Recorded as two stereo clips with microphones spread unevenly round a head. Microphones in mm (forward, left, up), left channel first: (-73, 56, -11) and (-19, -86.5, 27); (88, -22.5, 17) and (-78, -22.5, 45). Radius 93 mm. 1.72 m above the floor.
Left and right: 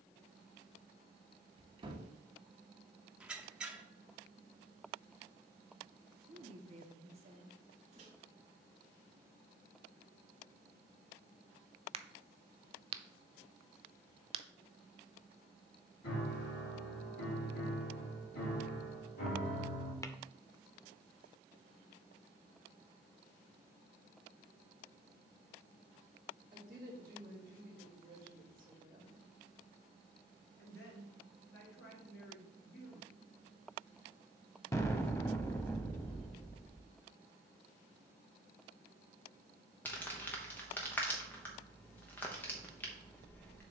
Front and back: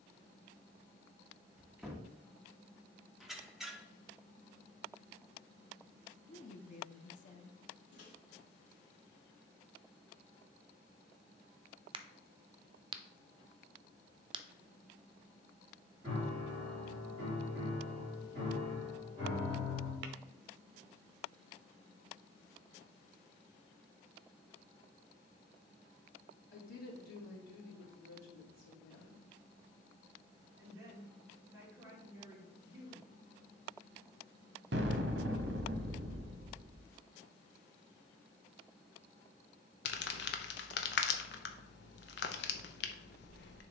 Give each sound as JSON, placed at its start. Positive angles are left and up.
{"t": 1.6, "sound": "a cupboard door", "azimuth_deg": -100, "distance_m": 1.1}
{"t": 3.2, "sound": "a squeak", "azimuth_deg": -110, "distance_m": 0.6}
{"t": 6.3, "sound": "a woman speaking", "azimuth_deg": -40, "distance_m": 0.9}
{"t": 7.9, "sound": "a microwave", "azimuth_deg": -15, "distance_m": 3.0}
{"t": 11.9, "sound": "a crack", "azimuth_deg": -120, "distance_m": 0.5}
{"t": 16.0, "sound": "a piano", "azimuth_deg": 125, "distance_m": 3.0}
{"t": 20.0, "sound": "tapping", "azimuth_deg": -175, "distance_m": 0.6}
{"t": 26.5, "sound": "a woman speaking", "azimuth_deg": -30, "distance_m": 2.5}
{"t": 30.6, "sound": "a woman speaking", "azimuth_deg": 105, "distance_m": 3.0}
{"t": 34.7, "sound": "an explosion", "azimuth_deg": -175, "distance_m": 0.9}
{"t": 39.9, "sound": "crumpling", "azimuth_deg": 25, "distance_m": 0.7}